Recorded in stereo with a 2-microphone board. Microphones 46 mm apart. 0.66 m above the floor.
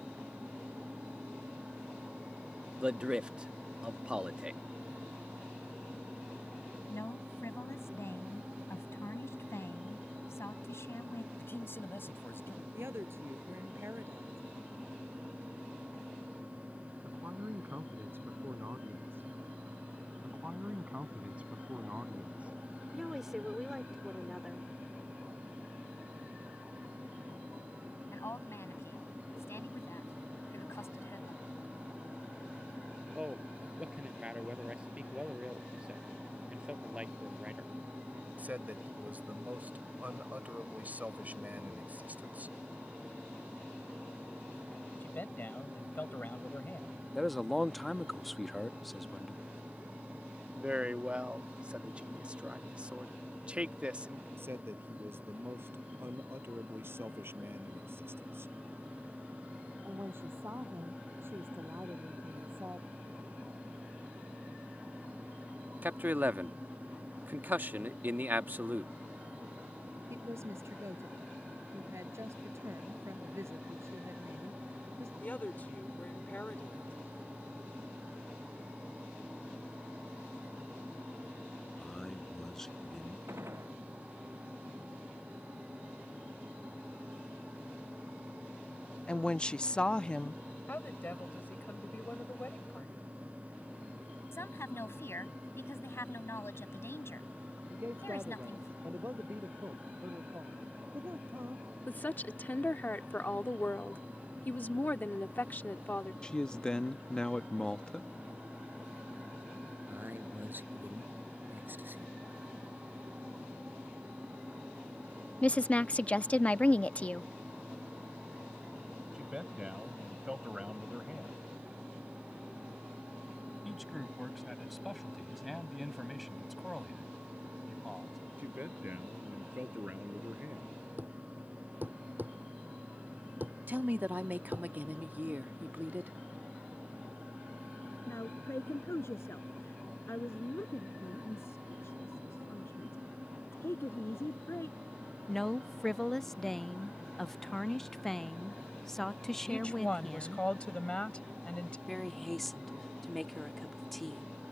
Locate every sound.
2.8 s a man speaking: 25° right (ahead or behind)
6.9 s a woman speaking: 75° left (ahead or behind)
11.4 s a man speaking: 60° left (ahead or behind)
12.7 s a woman speaking: 65° right (ahead or behind)
17.0 s a man speaking: 50° right (ahead or behind)
20.2 s a man speaking: 30° right (ahead or behind)
22.9 s a woman speaking: 10° right (ahead or behind)
28.1 s a woman speaking: 75° left (ahead or behind)
33.1 s a man speaking: 25° right (ahead or behind)
38.4 s a man speaking: 35° right (ahead or behind)
45.0 s a man speaking: 45° left (ahead or behind)
47.1 s a man speaking: centre (ahead or behind)
50.5 s a man speaking: 30° right (ahead or behind)
54.4 s a man speaking: 55° right (ahead or behind)
59.8 s a woman speaking: 55° right (ahead or behind)
65.8 s a man speaking: 45° right (ahead or behind)
70.1 s a woman speaking: 75° right (ahead or behind)
75.2 s a woman speaking: 35° left (ahead or behind)
81.8 s a man speaking: 10° left (ahead or behind)
83.3 s a gunshot: 65° right (ahead or behind)
89.1 s a woman speaking: 20° left (ahead or behind)
90.7 s a woman speaking: 40° left (ahead or behind)
94.3 s a woman speaking: 70° left (ahead or behind)
97.7 s a man speaking: 50° right (ahead or behind)
101.9 s a woman speaking: 40° left (ahead or behind)
106.2 s a man speaking: 20° left (ahead or behind)
109.9 s a man speaking: 50° right (ahead or behind)
115.4 s a woman speaking: 30° left (ahead or behind)
119.1 s a man speaking: 20° right (ahead or behind)
123.7 s a man speaking: centre (ahead or behind)
128.4 s a man speaking: 45° right (ahead or behind)
131.0 s a thud: 45° right (ahead or behind)
133.7 s a woman speaking: 40° right (ahead or behind)
138.1 s a woman speaking: 70° left (ahead or behind)
145.3 s a woman speaking: 5° left (ahead or behind)
149.5 s a woman speaking: 25° left (ahead or behind)
151.9 s a woman speaking: centre (ahead or behind)